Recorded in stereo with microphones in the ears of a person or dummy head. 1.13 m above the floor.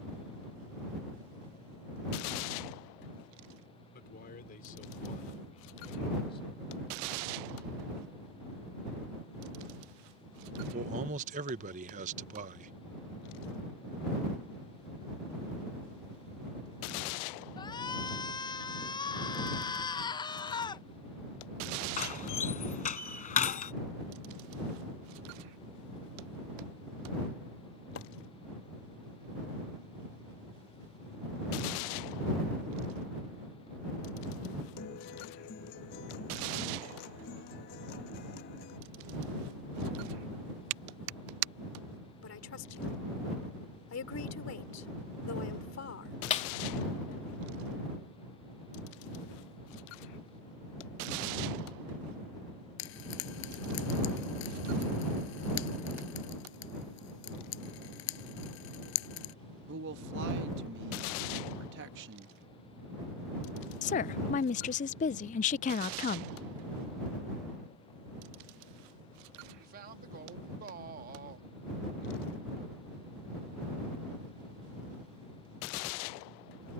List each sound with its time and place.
3.9 s a man speaking: 60° left (ahead or behind); by 6.7 s 30° left (ahead or behind)
10.7 s a man speaking: 35° right (ahead or behind)
17.6 s a shout: 25° left (ahead or behind)
22.0 s a door slam: 40° left (ahead or behind)
27.9 s a splash: 65° left (ahead or behind)
34.8 s a guitar: 50° left (ahead or behind)
40.7 s a clap: 65° right (ahead or behind)
42.2 s a woman speaking: 70° left (ahead or behind)
46.3 s breaking glass: 35° left (ahead or behind)
52.8 s frying: 70° left (ahead or behind)
59.7 s a man speaking: 65° right (ahead or behind)
63.8 s a woman speaking: 45° left (ahead or behind)
69.6 s a man speaking: 50° right (ahead or behind)